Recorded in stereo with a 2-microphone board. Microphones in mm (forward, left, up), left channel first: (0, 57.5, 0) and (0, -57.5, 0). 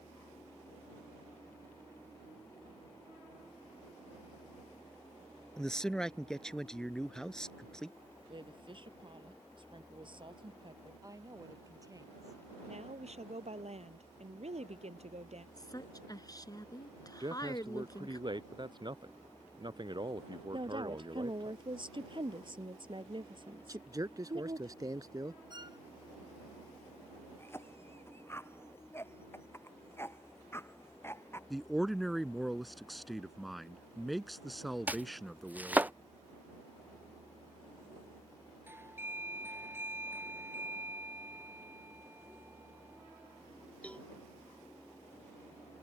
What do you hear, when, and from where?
5.6 s a man speaking: 5° left (ahead or behind)
8.3 s a woman speaking: 45° right (ahead or behind)
11.0 s a woman speaking: 30° right (ahead or behind)
12.7 s a woman speaking: 65° right (ahead or behind)
15.6 s a woman speaking: 35° left (ahead or behind)
17.2 s a man speaking: 40° right (ahead or behind)
20.5 s a woman speaking: 45° right (ahead or behind)
23.7 s a man speaking: 30° right (ahead or behind)
25.5 s a violin: 40° right (ahead or behind)
27.4 s a cough: 20° left (ahead or behind)
31.5 s a man speaking: centre (ahead or behind)
34.9 s chopping: 15° right (ahead or behind)
38.7 s a doorbell: 20° right (ahead or behind)
43.8 s a cowbell: 10° left (ahead or behind)